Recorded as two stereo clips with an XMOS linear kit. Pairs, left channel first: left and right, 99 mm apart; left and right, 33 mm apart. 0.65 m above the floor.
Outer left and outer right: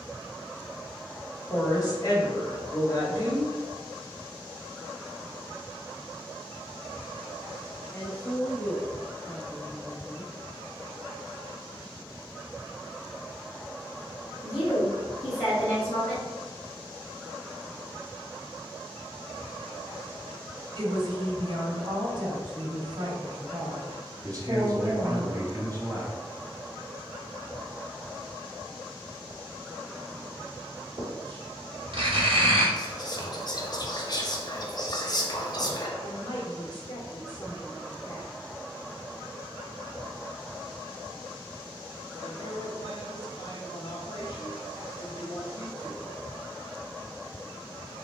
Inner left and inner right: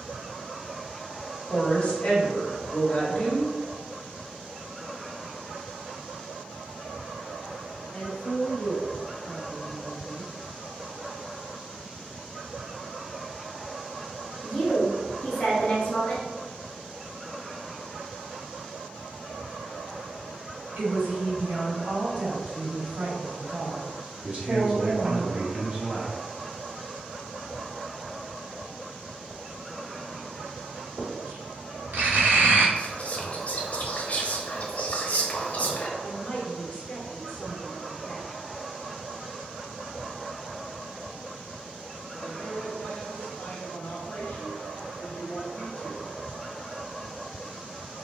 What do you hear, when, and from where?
1.5 s a woman speaking: 35° left (ahead or behind), 1.6 m
7.9 s a woman speaking: 15° left (ahead or behind), 0.6 m
14.4 s a woman speaking: 35° left (ahead or behind), 1.5 m
20.8 s a woman speaking: 50° right (ahead or behind), 1.4 m
24.2 s a man speaking: 35° right (ahead or behind), 1.3 m
29.3 s writing: 65° right (ahead or behind), 1.2 m
32.8 s whispering: 45° left (ahead or behind), 0.9 m
36.0 s a woman speaking: 50° left (ahead or behind), 1.3 m
42.2 s a woman speaking: 50° left (ahead or behind), 0.9 m